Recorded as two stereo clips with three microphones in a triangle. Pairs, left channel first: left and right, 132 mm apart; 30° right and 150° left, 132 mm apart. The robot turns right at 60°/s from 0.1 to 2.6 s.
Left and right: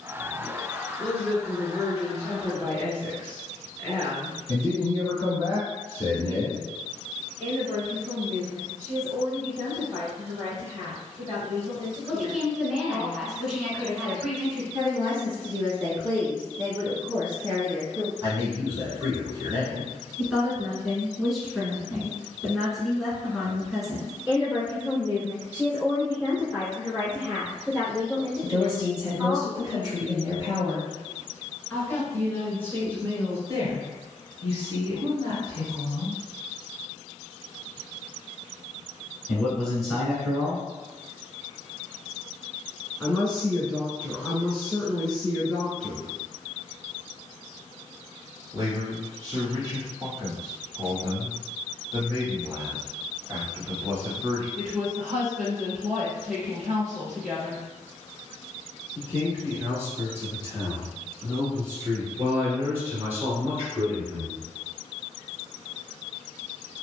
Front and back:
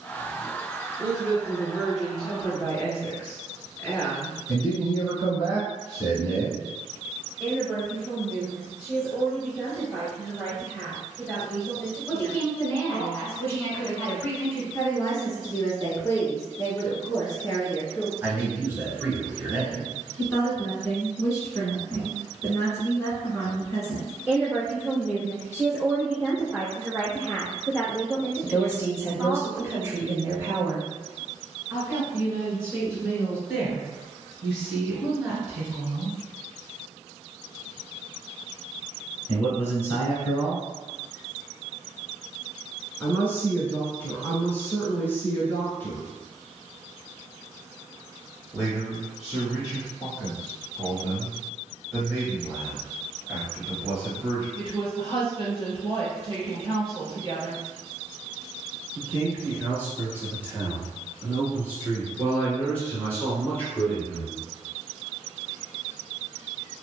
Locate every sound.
1.0 s a woman speaking: 165° left, 1.9 m; by 4.4 s 95° right, 1.9 m
4.5 s a man speaking: 95° left, 1.5 m
7.4 s a woman speaking: 135° right, 1.9 m
12.1 s a woman speaking: 10° right, 1.1 m
14.7 s a woman speaking: 85° right, 1.8 m
18.2 s a man speaking: 140° right, 1.7 m
20.2 s a woman speaking: straight ahead, 1.2 m
24.3 s a woman speaking: 155° right, 1.4 m
28.4 s a woman speaking: 145° right, 1.9 m
31.7 s a woman speaking: 130° left, 1.0 m
33.5 s a woman speaking: 110° left, 1.5 m
39.3 s a man speaking: 10° left, 1.2 m
43.0 s a woman speaking: 20° left, 1.1 m
48.5 s a man speaking: 125° right, 1.9 m
54.5 s a woman speaking: 170° right, 2.0 m
59.0 s a man speaking: 140° right, 1.2 m
62.2 s a man speaking: 85° right, 1.2 m